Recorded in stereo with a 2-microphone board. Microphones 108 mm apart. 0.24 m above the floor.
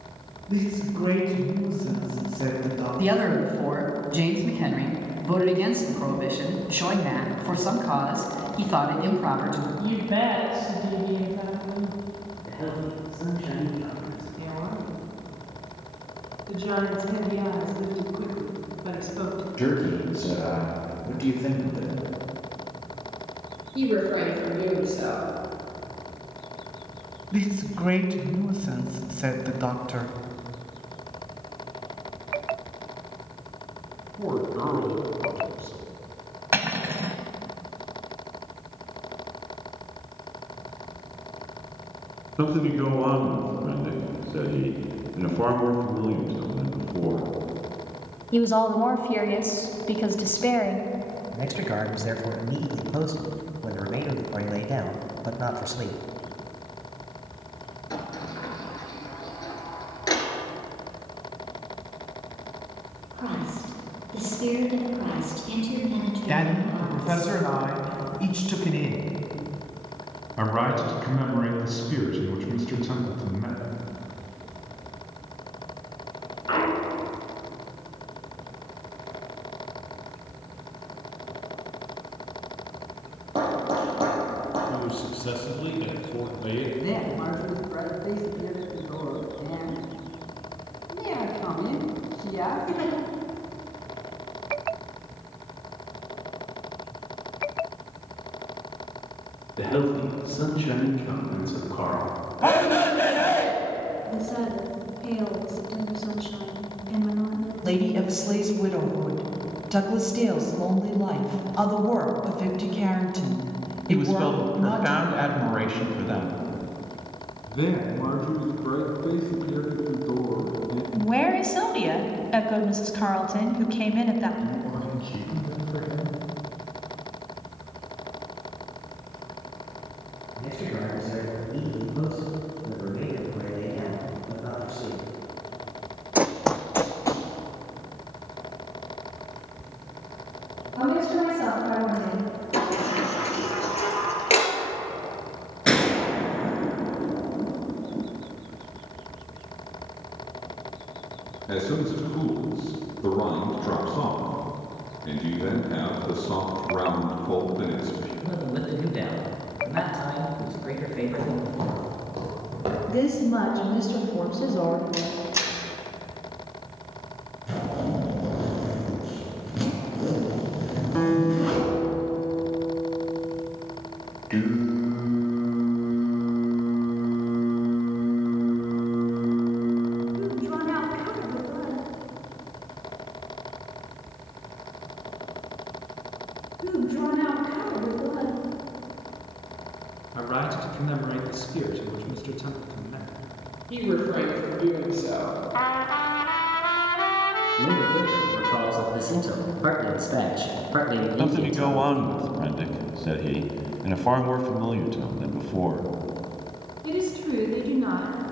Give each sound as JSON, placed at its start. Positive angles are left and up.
{"t": 0.5, "sound": "a man speaking", "side_deg": -50, "distance_m": 5.0}
{"t": 3.0, "sound": "a man speaking", "side_deg": -20, "distance_m": 2.0}
{"t": 9.8, "sound": "a woman speaking", "side_deg": -45, "distance_m": 1.5}
{"t": 12.5, "sound": "a man speaking", "side_deg": 15, "distance_m": 4.5}
{"t": 14.4, "sound": "a woman speaking", "side_deg": -60, "distance_m": 3.0}
{"t": 19.6, "sound": "a man speaking", "side_deg": 25, "distance_m": 4.5}
{"t": 23.8, "sound": "a woman speaking", "side_deg": -60, "distance_m": 4.0}
{"t": 27.3, "sound": "a man speaking", "side_deg": -10, "distance_m": 1.1}
{"t": 34.2, "sound": "a man speaking", "side_deg": -25, "distance_m": 2.0}
{"t": 36.5, "sound": "cutlery clinking", "side_deg": -25, "distance_m": 0.8}
{"t": 42.4, "sound": "a man speaking", "side_deg": -20, "distance_m": 2.5}
{"t": 48.3, "sound": "a woman speaking", "side_deg": 20, "distance_m": 1.0}
{"t": 51.3, "sound": "a man speaking", "side_deg": -30, "distance_m": 1.1}
{"t": 57.9, "sound": "a sliding door", "side_deg": 40, "distance_m": 1.5}
{"t": 63.1, "sound": "a woman speaking", "side_deg": -75, "distance_m": 6.5}
{"t": 66.3, "sound": "a man speaking", "side_deg": 10, "distance_m": 1.5}
{"t": 70.4, "sound": "a man speaking", "side_deg": 0, "distance_m": 1.7}
{"t": 76.5, "sound": "a clunk", "side_deg": 45, "distance_m": 1.6}
{"t": 83.3, "sound": "tapping", "side_deg": -55, "distance_m": 6.5}
{"t": 84.7, "sound": "a man speaking", "side_deg": 65, "distance_m": 3.0}
{"t": 86.8, "sound": "a man speaking", "side_deg": 35, "distance_m": 2.0}
{"t": 92.7, "sound": "a giggle", "side_deg": 30, "distance_m": 3.5}
{"t": 99.6, "sound": "a man speaking", "side_deg": 60, "distance_m": 4.0}
{"t": 102.4, "sound": "a shout", "side_deg": 20, "distance_m": 1.5}
{"t": 104.1, "sound": "a woman speaking", "side_deg": 0, "distance_m": 3.0}
{"t": 107.6, "sound": "a woman speaking", "side_deg": -5, "distance_m": 1.4}
{"t": 113.9, "sound": "a woman speaking", "side_deg": -5, "distance_m": 1.4}
{"t": 117.5, "sound": "a man speaking", "side_deg": 55, "distance_m": 2.5}
{"t": 120.9, "sound": "a woman speaking", "side_deg": 10, "distance_m": 1.4}
{"t": 124.4, "sound": "a man speaking", "side_deg": 50, "distance_m": 2.5}
{"t": 130.3, "sound": "a man speaking", "side_deg": 25, "distance_m": 3.0}
{"t": 136.2, "sound": "running footsteps", "side_deg": -20, "distance_m": 0.5}
{"t": 140.8, "sound": "a woman speaking", "side_deg": -55, "distance_m": 5.0}
{"t": 142.5, "sound": "a sliding door", "side_deg": 80, "distance_m": 2.0}
{"t": 145.7, "sound": "a gunshot", "side_deg": 5, "distance_m": 1.6}
{"t": 151.5, "sound": "a man speaking", "side_deg": 30, "distance_m": 2.5}
{"t": 158.2, "sound": "a man speaking", "side_deg": -10, "distance_m": 3.0}
{"t": 161.1, "sound": "footsteps", "side_deg": -70, "distance_m": 4.5}
{"t": 162.9, "sound": "a woman speaking", "side_deg": 35, "distance_m": 3.0}
{"t": 164.9, "sound": "a camera shutter", "side_deg": -30, "distance_m": 1.9}
{"t": 167.5, "sound": "a zipper", "side_deg": 0, "distance_m": 3.5}
{"t": 170.9, "sound": "a guitar", "side_deg": 15, "distance_m": 2.0}
{"t": 174.3, "sound": "singing", "side_deg": 10, "distance_m": 3.5}
{"t": 180.2, "sound": "a woman speaking", "side_deg": -20, "distance_m": 3.0}
{"t": 186.6, "sound": "a woman speaking", "side_deg": 45, "distance_m": 3.5}
{"t": 190.1, "sound": "a man speaking", "side_deg": 65, "distance_m": 2.0}
{"t": 193.7, "sound": "a woman speaking", "side_deg": -70, "distance_m": 4.5}
{"t": 195.5, "sound": "a trumpet", "side_deg": 40, "distance_m": 1.1}
{"t": 197.6, "sound": "a man speaking", "side_deg": -50, "distance_m": 2.5}
{"t": 201.2, "sound": "a man speaking", "side_deg": -5, "distance_m": 1.1}
{"t": 206.8, "sound": "a woman speaking", "side_deg": -50, "distance_m": 2.5}